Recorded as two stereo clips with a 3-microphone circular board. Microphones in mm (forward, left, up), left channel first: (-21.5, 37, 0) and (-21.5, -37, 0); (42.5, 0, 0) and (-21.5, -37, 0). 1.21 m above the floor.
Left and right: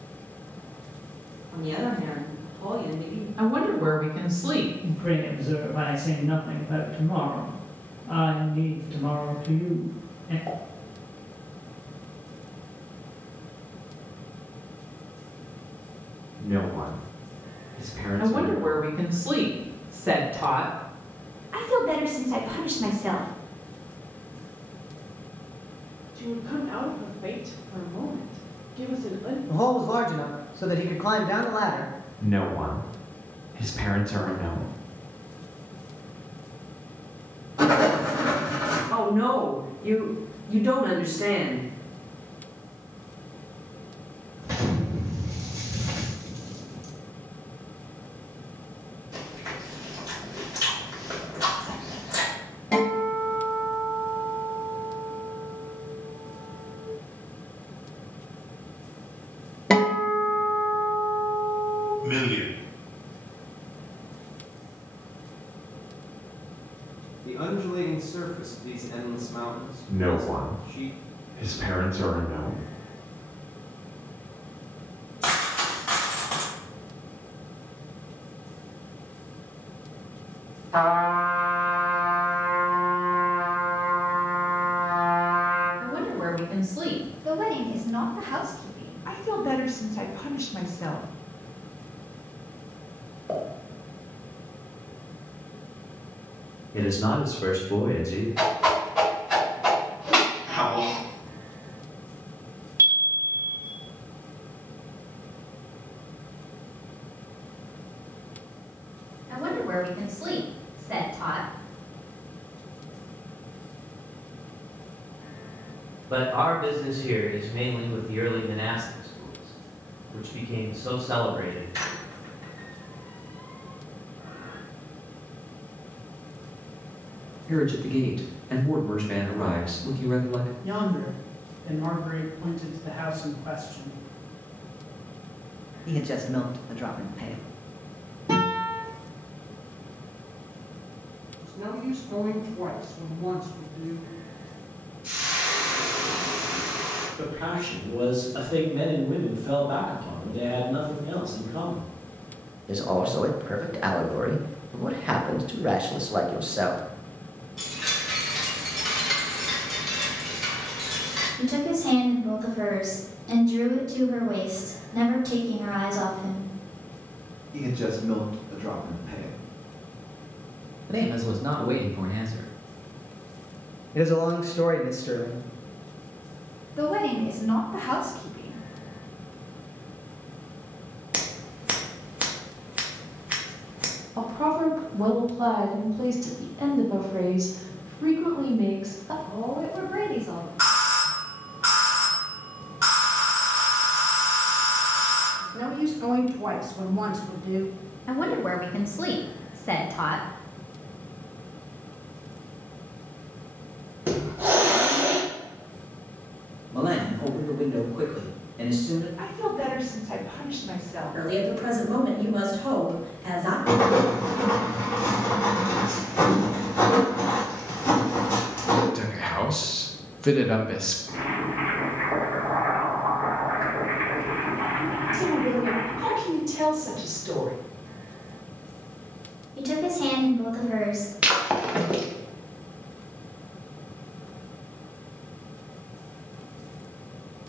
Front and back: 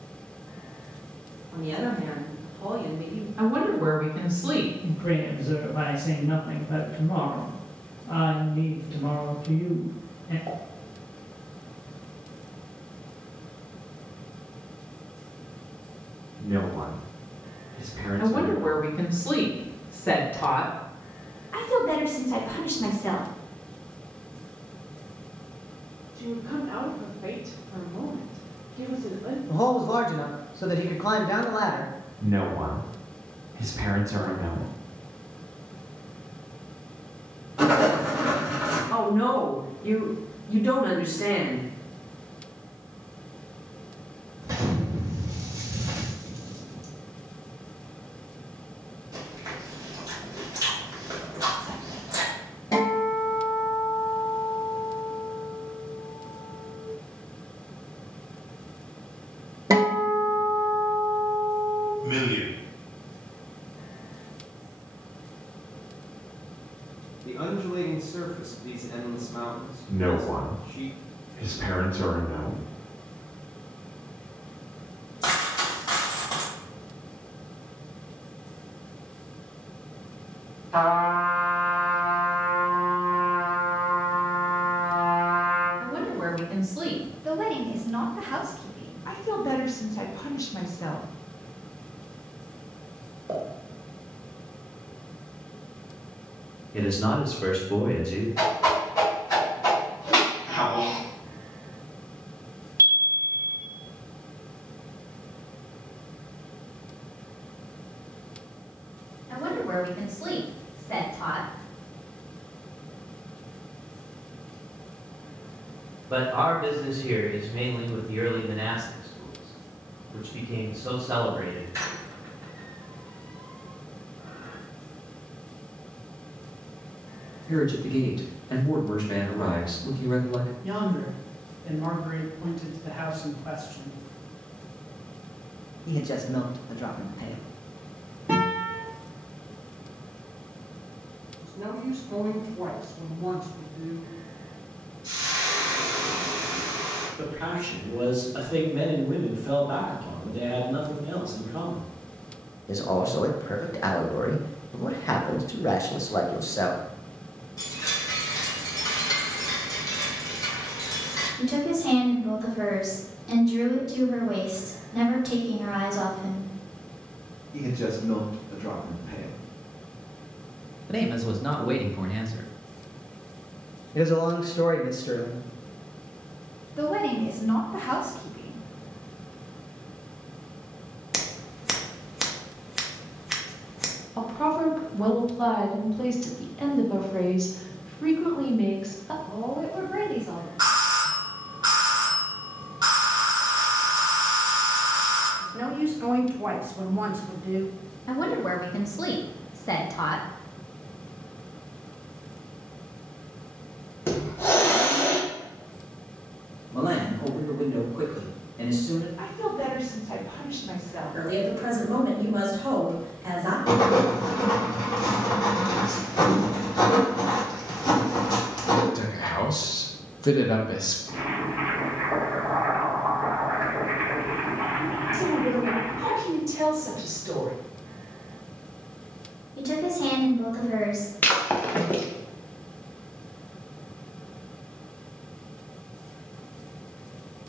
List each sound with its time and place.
1.5 s a woman speaking: 85° right, 1.9 m
3.4 s a woman speaking: 80° right, 1.9 m
4.8 s a woman speaking: 10° left, 0.8 m
10.5 s a pop: 170° right, 0.9 m
16.4 s a man speaking: 130° right, 1.4 m
18.2 s a woman speaking: 35° right, 1.0 m
21.5 s a woman speaking: 30° right, 1.0 m
26.1 s a woman speaking: 100° right, 1.3 m
29.5 s a man speaking: 55° left, 0.6 m
32.2 s a man speaking: 165° left, 0.8 m
37.6 s writing: 70° right, 1.8 m
38.9 s a woman speaking: 35° right, 1.3 m
44.4 s an explosion: 120° right, 0.8 m
49.1 s chewing: 120° right, 1.5 m
52.7 s a guitar: 15° left, 1.6 m
59.7 s a guitar: 170° left, 0.6 m
62.0 s a man speaking: 150° right, 1.7 m
67.2 s a man speaking: 80° left, 0.7 m
69.9 s a man speaking: 40° right, 1.6 m
75.2 s a dropped coin: 10° left, 1.4 m
80.7 s a trumpet: 65° right, 1.9 m
85.8 s a woman speaking: 65° right, 1.9 m
87.2 s a woman speaking: 70° right, 0.9 m
89.0 s a woman speaking: 50° left, 0.5 m
93.3 s a pop: 160° right, 0.9 m
96.7 s a man speaking: 100° left, 0.7 m
98.4 s a whoosh: 10° right, 2.0 m
102.8 s a chime: 120° right, 0.7 m
109.3 s a woman speaking: 25° right, 1.9 m
116.1 s a man speaking: 100° right, 0.9 m
121.7 s a squeak: 105° right, 1.8 m
127.5 s a man speaking: 15° left, 1.0 m
130.6 s a man speaking: 60° right, 1.8 m
135.9 s a man speaking: 15° left, 0.6 m
138.3 s a guitar: 80° right, 1.6 m
141.4 s a woman speaking: 100° right, 1.1 m
145.0 s frying: 160° right, 1.4 m
147.2 s a man speaking: 80° right, 1.7 m
152.7 s a man speaking: 20° right, 0.5 m
157.6 s a chime: straight ahead, 0.8 m
161.4 s a woman speaking: 65° right, 1.4 m
167.5 s a man speaking: 20° right, 1.3 m
170.9 s a man speaking: 55° right, 0.5 m
173.9 s a man speaking: 45° left, 0.6 m
176.8 s a woman speaking: 60° left, 0.6 m
181.1 s scissors: 65° right, 0.5 m
184.2 s a woman speaking: 55° right, 0.9 m
189.2 s a woman speaking: 70° right, 1.7 m
190.6 s a doorbell: 140° right, 1.3 m
195.4 s a woman speaking: 90° right, 0.6 m
198.1 s a woman speaking: 40° left, 0.6 m
204.1 s a hiss: 30° right, 0.6 m
206.7 s a man speaking: 20° right, 1.7 m
209.2 s a woman speaking: 25° right, 1.2 m
211.1 s a woman speaking: 105° right, 1.5 m
213.7 s writing: 30° left, 1.0 m
218.9 s a man speaking: 5° left, 0.5 m
221.1 s boiling: 85° right, 1.7 m
225.1 s a woman speaking: 110° right, 1.6 m
229.6 s a woman speaking: straight ahead, 1.3 m
231.2 s breaking glass: 25° right, 0.5 m